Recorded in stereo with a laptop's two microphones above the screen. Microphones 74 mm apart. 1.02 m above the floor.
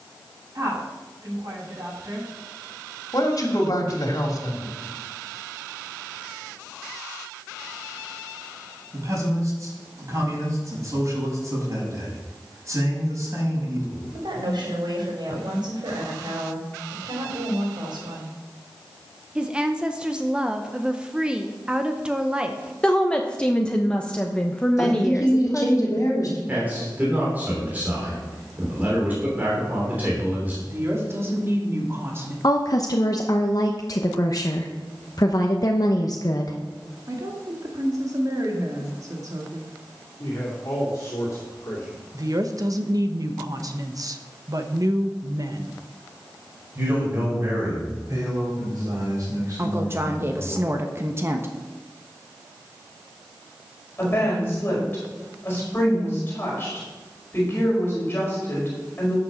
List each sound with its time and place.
0.6 s a woman speaking: 50° right (ahead or behind), 6.5 m
3.1 s a man speaking: 55° left (ahead or behind), 2.5 m
8.9 s a man speaking: 40° right (ahead or behind), 6 m
14.1 s a woman speaking: 90° right, 4 m
19.4 s a woman speaking: 15° right (ahead or behind), 0.7 m
22.8 s a woman speaking: 15° left (ahead or behind), 0.9 m
24.8 s a man speaking: 50° left (ahead or behind), 3 m
26.5 s a man speaking: 25° right (ahead or behind), 3 m
30.7 s a woman speaking: 35° right (ahead or behind), 3 m
32.4 s a woman speaking: 55° left (ahead or behind), 0.9 m
37.1 s a woman speaking: 50° right (ahead or behind), 1.9 m
40.2 s a man speaking: 50° left (ahead or behind), 3 m
42.1 s a woman speaking: 55° right (ahead or behind), 1.1 m
46.8 s a man speaking: 30° right (ahead or behind), 4.5 m
48.1 s a man speaking: 40° right (ahead or behind), 3.5 m
49.6 s a woman speaking: 35° right (ahead or behind), 1.1 m
54.0 s a woman speaking: 30° left (ahead or behind), 4.5 m